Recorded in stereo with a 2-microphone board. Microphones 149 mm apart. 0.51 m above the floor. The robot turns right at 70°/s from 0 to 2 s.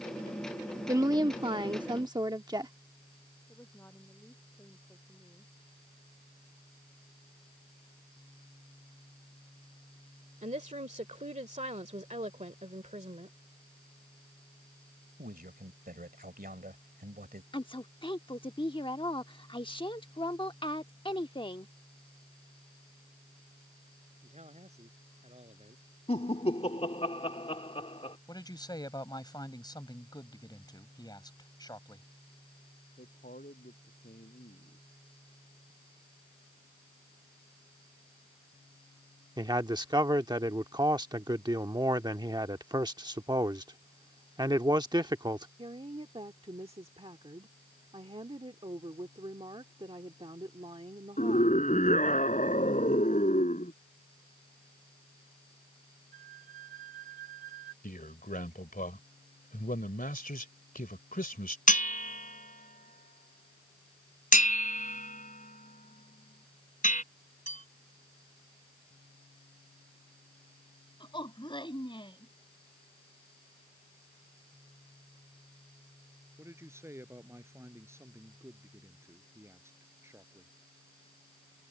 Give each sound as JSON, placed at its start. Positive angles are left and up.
{"t": 0.9, "sound": "a woman speaking", "side_deg": -20}
{"t": 3.5, "sound": "a woman speaking", "side_deg": 15}
{"t": 10.4, "sound": "a woman speaking", "side_deg": -45}
{"t": 15.2, "sound": "a man speaking", "side_deg": -70}
{"t": 17.5, "sound": "a woman speaking", "side_deg": 35}
{"t": 24.2, "sound": "a man speaking", "side_deg": -45}
{"t": 26.1, "sound": "laughter", "side_deg": 40}
{"t": 28.3, "sound": "a woman speaking", "side_deg": 25}
{"t": 33.0, "sound": "a man speaking", "side_deg": 65}
{"t": 39.4, "sound": "a man speaking", "side_deg": -25}
{"t": 45.6, "sound": "a woman speaking", "side_deg": -35}
{"t": 51.2, "sound": "a scream", "side_deg": 55}
{"t": 56.1, "sound": "a flute", "side_deg": -65}
{"t": 57.8, "sound": "a man speaking", "side_deg": 65}
{"t": 61.7, "sound": "a bell", "side_deg": 60}
{"t": 67.5, "sound": "a bell", "side_deg": 50}
{"t": 71.0, "sound": "a woman speaking", "side_deg": 30}
{"t": 76.4, "sound": "a woman speaking", "side_deg": -15}